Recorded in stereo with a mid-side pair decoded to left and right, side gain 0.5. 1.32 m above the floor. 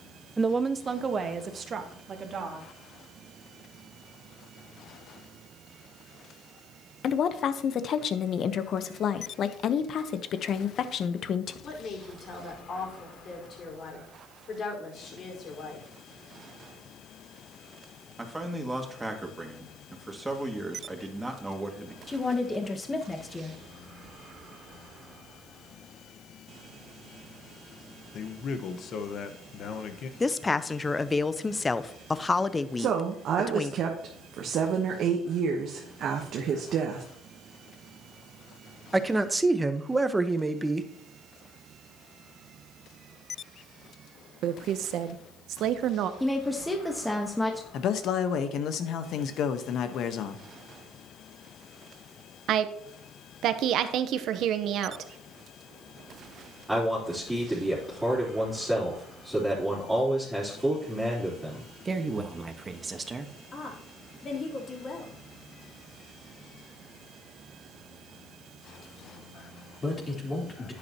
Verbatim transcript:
And the woman slunk away as if struck, like a dog. And what fastens attention in the intercourse of life, like any passage betraying affection between two? What made you tell that awful fib to your wife? For doubtless she is your wife. I finally lost track of Brigham, and for several years I did not know what had become. She wanted to enter Smith next year. They wriggled so that now and again. This passenger avails himself of holiday week. So I between was kept for seven or eight years after his death. I cannot see him, whoever he may be. The priest said, slay her not. You may perceive the sounds much. I best lie awake and listen how things go as the night wears on. I... Becky, I thank you for hearing me out. I want the ski to be a part of oneself, so that one always has full command of them. Very well, my pretty sister. Ah, then he will do well. But it won't do.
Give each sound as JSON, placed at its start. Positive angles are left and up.
{"t": 0.4, "sound": "a woman speaking", "azimuth_deg": -25, "distance_m": 0.6}
{"t": 7.0, "sound": "a woman speaking", "azimuth_deg": 50, "distance_m": 1.0}
{"t": 11.6, "sound": "a woman speaking", "azimuth_deg": 50, "distance_m": 4.5}
{"t": 18.2, "sound": "a man speaking", "azimuth_deg": -15, "distance_m": 2.0}
{"t": 22.1, "sound": "a woman speaking", "azimuth_deg": 20, "distance_m": 1.6}
{"t": 28.1, "sound": "a man speaking", "azimuth_deg": 55, "distance_m": 1.3}
{"t": 30.2, "sound": "a woman speaking", "azimuth_deg": 20, "distance_m": 0.7}
{"t": 32.8, "sound": "a woman speaking", "azimuth_deg": -60, "distance_m": 1.1}
{"t": 38.9, "sound": "a man speaking", "azimuth_deg": -20, "distance_m": 1.1}
{"t": 44.4, "sound": "a woman speaking", "azimuth_deg": -70, "distance_m": 0.7}
{"t": 46.2, "sound": "a woman speaking", "azimuth_deg": 5, "distance_m": 1.3}
{"t": 47.7, "sound": "a man speaking", "azimuth_deg": 60, "distance_m": 1.2}
{"t": 52.5, "sound": "a woman speaking", "azimuth_deg": -70, "distance_m": 0.9}
{"t": 56.7, "sound": "a man speaking", "azimuth_deg": -10, "distance_m": 4.0}
{"t": 61.9, "sound": "a woman speaking", "azimuth_deg": -30, "distance_m": 1.4}
{"t": 63.5, "sound": "a woman speaking", "azimuth_deg": 35, "distance_m": 3.5}
{"t": 69.8, "sound": "a man speaking", "azimuth_deg": 30, "distance_m": 4.0}